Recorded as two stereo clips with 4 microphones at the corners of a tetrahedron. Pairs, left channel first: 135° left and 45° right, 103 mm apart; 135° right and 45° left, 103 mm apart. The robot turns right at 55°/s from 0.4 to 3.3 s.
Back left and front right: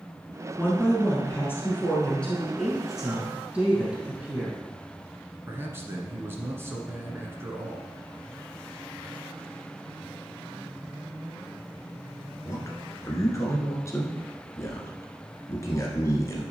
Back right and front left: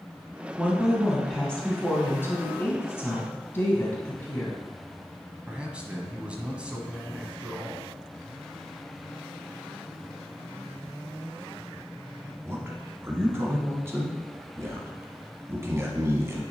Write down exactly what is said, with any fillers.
One by one passed before him till the eighth time David appeared. Perhaps then he was not so bad after all. What? Are you coming, Watson? Yeah. Looking at me in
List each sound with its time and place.
0.6 s a woman speaking: 105° left, 1.1 m; by 4.6 s 105° right, 1.1 m
5.5 s a man speaking: 20° right, 1.1 m
12.4 s a man speaking: 95° left, 1.5 m